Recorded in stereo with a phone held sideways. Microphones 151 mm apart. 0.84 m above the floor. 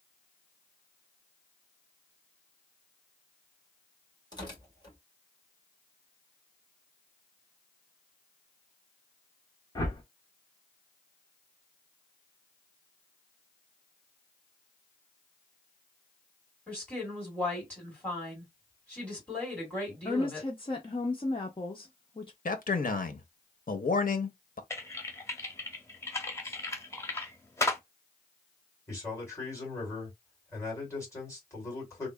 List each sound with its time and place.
4.3 s tearing paper: 25° left (ahead or behind), 1.6 m
9.8 s a whoosh: 25° left (ahead or behind), 0.8 m
16.7 s a woman speaking: 10° left (ahead or behind), 2.5 m
20.1 s a woman speaking: 30° left (ahead or behind), 0.5 m
22.4 s a man speaking: 55° left (ahead or behind), 0.6 m
24.7 s typing on a keyboard: 15° left (ahead or behind), 0.5 m
28.9 s a man speaking: 20° left (ahead or behind), 2 m